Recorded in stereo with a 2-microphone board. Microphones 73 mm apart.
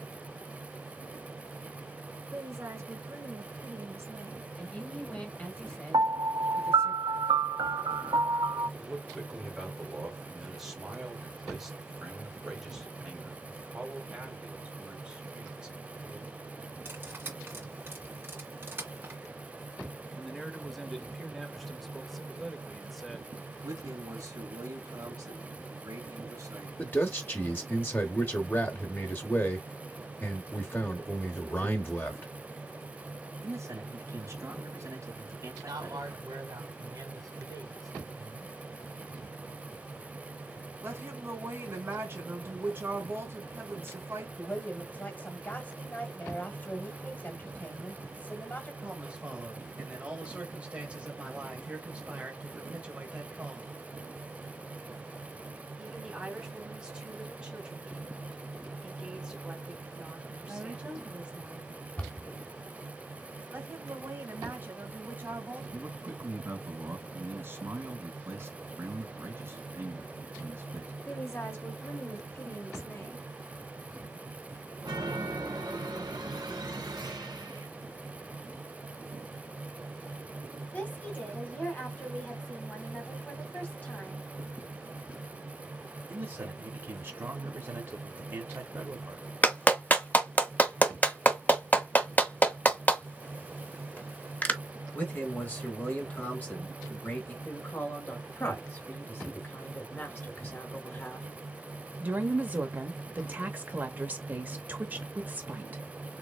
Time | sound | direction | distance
2.3 | a woman speaking | 35° right (ahead or behind) | 1.9 m
4.6 | a woman speaking | 20° left (ahead or behind) | 1.6 m
5.9 | a piano | 70° right (ahead or behind) | 0.5 m
8.8 | a man speaking | 5° right (ahead or behind) | 2.5 m
13.5 | a man speaking | 10° right (ahead or behind) | 2.5 m
16.9 | cutlery clinking | 30° right (ahead or behind) | 2 m
20.1 | a man speaking | 5° left (ahead or behind) | 0.8 m
23.6 | a man speaking | 45° right (ahead or behind) | 1.7 m
26.8 | a man speaking | 30° left (ahead or behind) | 0.9 m
33.4 | a man speaking | 40° right (ahead or behind) | 2.5 m
35.7 | a man speaking | 55° right (ahead or behind) | 2 m
40.8 | a woman speaking | 35° right (ahead or behind) | 3 m
44.4 | a woman speaking | 20° left (ahead or behind) | 1.4 m
48.8 | a man speaking | 15° right (ahead or behind) | 1.8 m
55.8 | a woman speaking | 10° right (ahead or behind) | 2 m
60.5 | a woman speaking | 15° right (ahead or behind) | 1.9 m
62.0 | a cupboard door | 15° left (ahead or behind) | 0.9 m
63.5 | a woman speaking | 25° right (ahead or behind) | 1.7 m
65.7 | a man speaking | 30° right (ahead or behind) | 3 m
71.1 | a woman speaking | 35° left (ahead or behind) | 1.3 m
74.8 | a chime | 75° right (ahead or behind) | 1.3 m
80.7 | a woman speaking | 20° left (ahead or behind) | 2 m
86.1 | a man speaking | 35° right (ahead or behind) | 1.0 m
89.4 | a clap | 25° left (ahead or behind) | 0.7 m
94.9 | a man speaking | 25° left (ahead or behind) | 2.0 m
97.5 | a woman speaking | 30° left (ahead or behind) | 1.6 m
102.0 | a woman speaking | 25° right (ahead or behind) | 0.9 m